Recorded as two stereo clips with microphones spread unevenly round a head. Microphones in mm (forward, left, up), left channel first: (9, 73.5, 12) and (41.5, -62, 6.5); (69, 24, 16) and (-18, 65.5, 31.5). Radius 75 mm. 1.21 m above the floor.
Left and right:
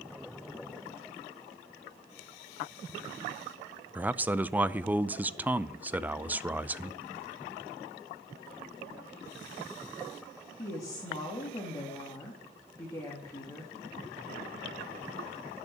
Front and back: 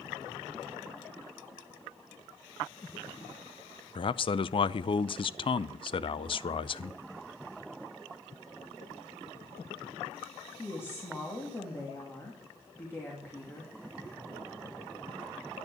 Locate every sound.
4.0 s a man speaking: 5° left, 0.5 m
10.6 s a woman speaking: 40° left, 2.5 m